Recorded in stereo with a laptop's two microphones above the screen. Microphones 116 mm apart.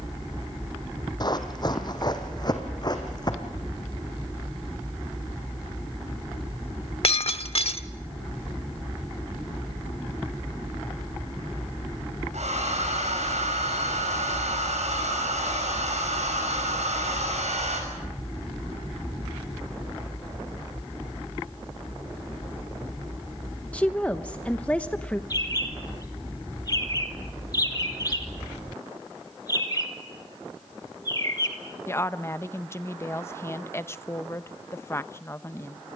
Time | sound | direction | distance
1.2 | running footsteps | 35° left (ahead or behind) | 1.9 m
7.0 | breaking glass | 55° left (ahead or behind) | 1.0 m
12.3 | a hair dryer | 85° right | 6 m
23.7 | a woman speaking | 10° left (ahead or behind) | 0.8 m
25.3 | a bird | 35° left (ahead or behind) | 1.9 m
31.9 | a woman speaking | 25° left (ahead or behind) | 0.8 m